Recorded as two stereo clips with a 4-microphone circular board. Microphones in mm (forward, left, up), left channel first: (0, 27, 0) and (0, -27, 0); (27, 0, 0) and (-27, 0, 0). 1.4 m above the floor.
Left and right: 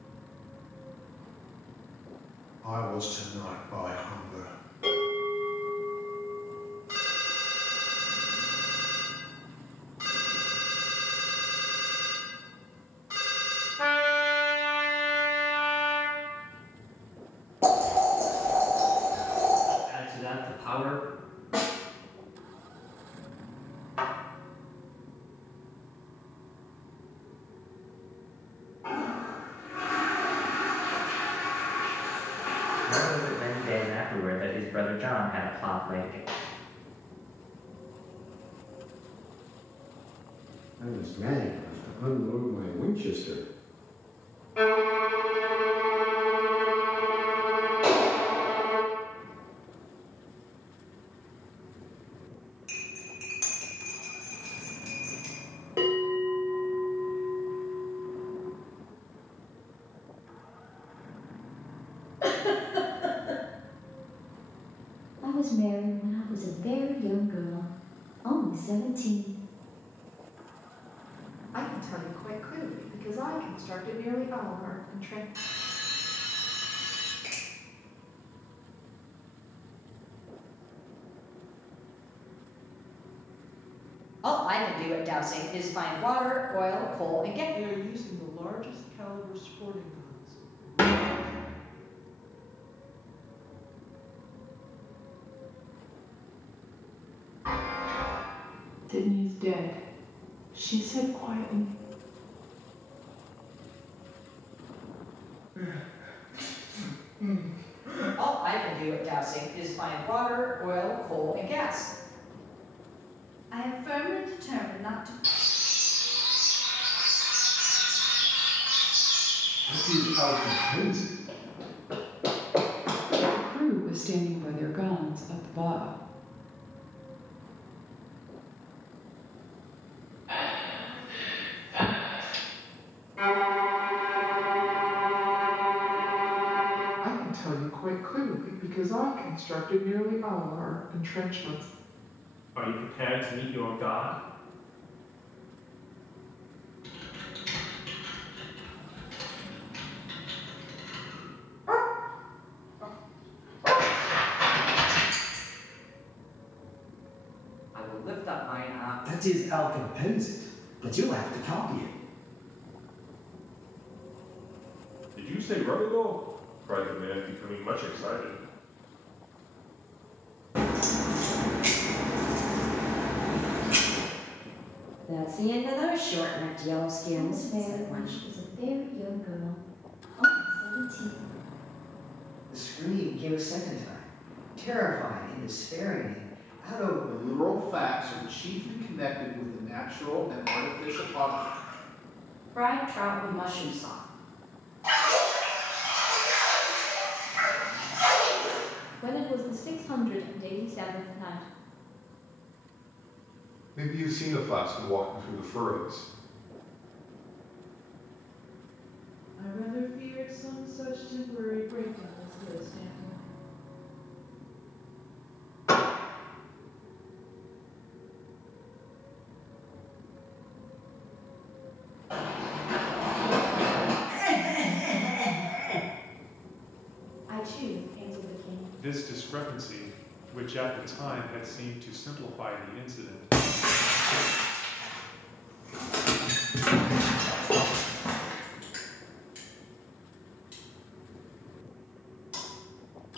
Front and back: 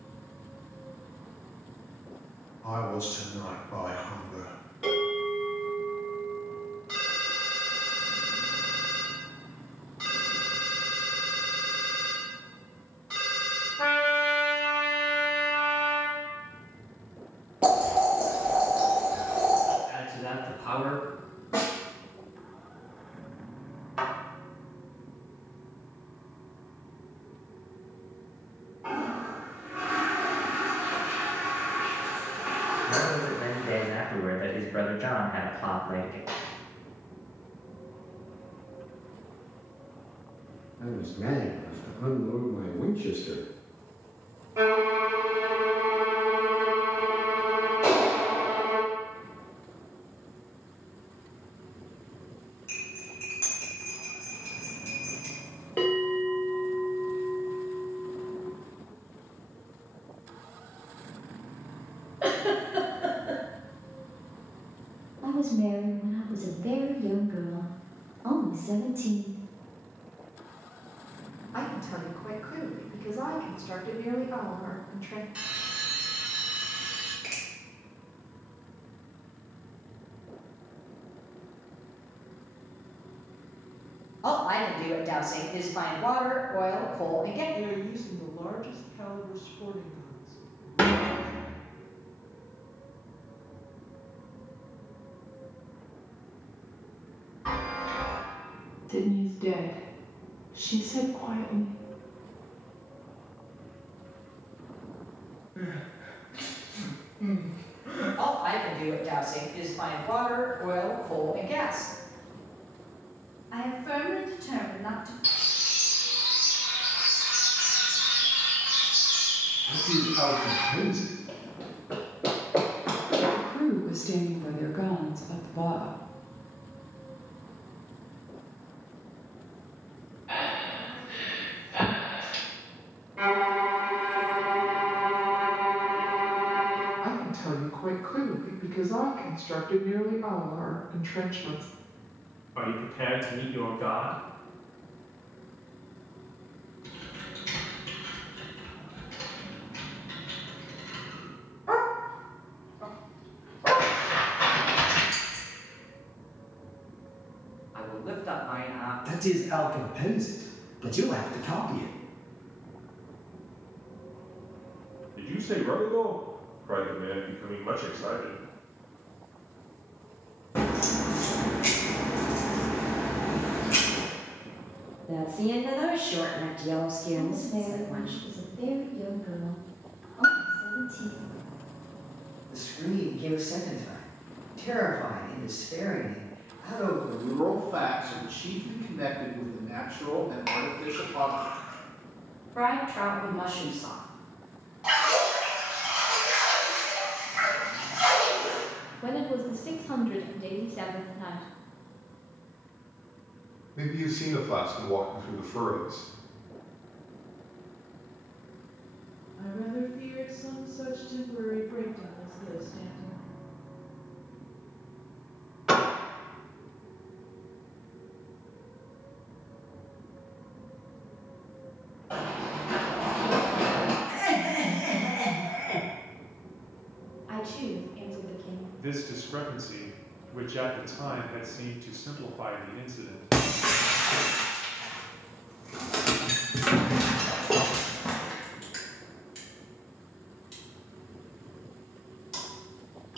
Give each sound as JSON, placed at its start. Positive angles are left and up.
{"t": 2.6, "sound": "a man speaking", "azimuth_deg": -25, "distance_m": 1.7}
{"t": 4.8, "sound": "a bell", "azimuth_deg": -70, "distance_m": 1.7}
{"t": 6.9, "sound": "a ringtone", "azimuth_deg": -65, "distance_m": 1.5}
{"t": 13.8, "sound": "a trumpet", "azimuth_deg": 20, "distance_m": 0.6}
{"t": 17.6, "sound": "boiling", "azimuth_deg": -115, "distance_m": 0.6}
{"t": 19.9, "sound": "a man speaking", "azimuth_deg": -20, "distance_m": 1.8}
{"t": 21.5, "sound": "a snare drum", "azimuth_deg": -15, "distance_m": 1.5}
{"t": 24.0, "sound": "a thud", "azimuth_deg": -100, "distance_m": 1.1}
{"t": 28.8, "sound": "a toilet flushing", "azimuth_deg": 115, "distance_m": 0.8}
{"t": 32.9, "sound": "a man speaking", "azimuth_deg": -20, "distance_m": 1.0}
{"t": 36.3, "sound": "a snare drum", "azimuth_deg": 170, "distance_m": 1.1}
{"t": 40.8, "sound": "a man speaking", "azimuth_deg": -50, "distance_m": 1.0}
{"t": 44.6, "sound": "a violin", "azimuth_deg": 165, "distance_m": 0.7}
{"t": 47.8, "sound": "a clap", "azimuth_deg": -30, "distance_m": 1.4}
{"t": 52.7, "sound": "cutlery clinking", "azimuth_deg": -10, "distance_m": 1.0}
{"t": 55.8, "sound": "a bell", "azimuth_deg": -55, "distance_m": 0.5}
{"t": 62.2, "sound": "a giggle", "azimuth_deg": 120, "distance_m": 0.6}
{"t": 65.2, "sound": "a woman speaking", "azimuth_deg": 140, "distance_m": 0.6}
{"t": 71.5, "sound": "a woman speaking", "azimuth_deg": 35, "distance_m": 0.8}
{"t": 75.3, "sound": "a bell", "azimuth_deg": -110, "distance_m": 0.6}
{"t": 77.2, "sound": "a finger snap", "azimuth_deg": -90, "distance_m": 0.9}
{"t": 84.2, "sound": "a woman speaking", "azimuth_deg": 5, "distance_m": 0.7}
{"t": 87.5, "sound": "a woman speaking", "azimuth_deg": -5, "distance_m": 0.6}
{"t": 90.8, "sound": "dishes clattering", "azimuth_deg": 50, "distance_m": 0.9}
{"t": 97.5, "sound": "a chime", "azimuth_deg": -80, "distance_m": 1.9}
{"t": 98.9, "sound": "a woman speaking", "azimuth_deg": -40, "distance_m": 0.7}
{"t": 105.6, "sound": "crying", "azimuth_deg": -65, "distance_m": 0.5}
{"t": 108.2, "sound": "a woman speaking", "azimuth_deg": -70, "distance_m": 1.6}
{"t": 113.5, "sound": "a woman speaking", "azimuth_deg": -15, "distance_m": 1.2}
{"t": 115.2, "sound": "a bird", "azimuth_deg": -130, "distance_m": 0.9}
{"t": 119.7, "sound": "a man speaking", "azimuth_deg": -95, "distance_m": 1.1}
{"t": 121.3, "sound": "running footsteps", "azimuth_deg": -60, "distance_m": 1.9}
{"t": 123.3, "sound": "a woman speaking", "azimuth_deg": -25, "distance_m": 0.5}
{"t": 130.3, "sound": "breathing", "azimuth_deg": -60, "distance_m": 1.4}
{"t": 133.2, "sound": "a violin", "azimuth_deg": 145, "distance_m": 0.7}
{"t": 137.0, "sound": "a woman speaking", "azimuth_deg": -30, "distance_m": 1.2}
{"t": 142.6, "sound": "a man speaking", "azimuth_deg": 25, "distance_m": 0.8}
{"t": 146.8, "sound": "typing on a keyboard", "azimuth_deg": 10, "distance_m": 1.0}
{"t": 151.7, "sound": "a dog barking", "azimuth_deg": -40, "distance_m": 1.7}
{"t": 153.7, "sound": "tearing paper", "azimuth_deg": -30, "distance_m": 1.5}
{"t": 155.1, "sound": "scissors", "azimuth_deg": -80, "distance_m": 1.7}
{"t": 157.7, "sound": "a man speaking", "azimuth_deg": 60, "distance_m": 0.7}
{"t": 159.1, "sound": "a man speaking", "azimuth_deg": -80, "distance_m": 1.7}
{"t": 165.2, "sound": "a man speaking", "azimuth_deg": -150, "distance_m": 0.8}
{"t": 170.6, "sound": "a crack", "azimuth_deg": -40, "distance_m": 0.9}
{"t": 175.1, "sound": "a woman speaking", "azimuth_deg": 115, "distance_m": 0.7}
{"t": 177.2, "sound": "a woman speaking", "azimuth_deg": -45, "distance_m": 1.5}
{"t": 180.2, "sound": "a piano", "azimuth_deg": 10, "distance_m": 1.0}
{"t": 182.5, "sound": "a man speaking", "azimuth_deg": -15, "distance_m": 1.3}
{"t": 187.1, "sound": "a man speaking", "azimuth_deg": 180, "distance_m": 0.6}
{"t": 190.5, "sound": "a clink", "azimuth_deg": 95, "distance_m": 0.7}
{"t": 192.6, "sound": "a woman speaking", "azimuth_deg": -50, "distance_m": 1.5}
{"t": 194.8, "sound": "a splash", "azimuth_deg": -105, "distance_m": 1.3}
{"t": 199.0, "sound": "a woman speaking", "azimuth_deg": 60, "distance_m": 0.6}
{"t": 203.8, "sound": "a man speaking", "azimuth_deg": -15, "distance_m": 1.0}
{"t": 209.4, "sound": "a woman speaking", "azimuth_deg": 25, "distance_m": 0.5}
{"t": 215.7, "sound": "a door slam", "azimuth_deg": 100, "distance_m": 0.7}
{"t": 222.1, "sound": "running footsteps", "azimuth_deg": -45, "distance_m": 2.0}
{"t": 224.1, "sound": "laughter", "azimuth_deg": -30, "distance_m": 1.3}
{"t": 227.3, "sound": "a woman speaking", "azimuth_deg": -70, "distance_m": 1.0}
{"t": 228.8, "sound": "a man speaking", "azimuth_deg": -175, "distance_m": 0.5}
{"t": 233.3, "sound": "breaking glass", "azimuth_deg": 75, "distance_m": 0.5}
{"t": 238.4, "sound": "crushing", "azimuth_deg": -75, "distance_m": 1.1}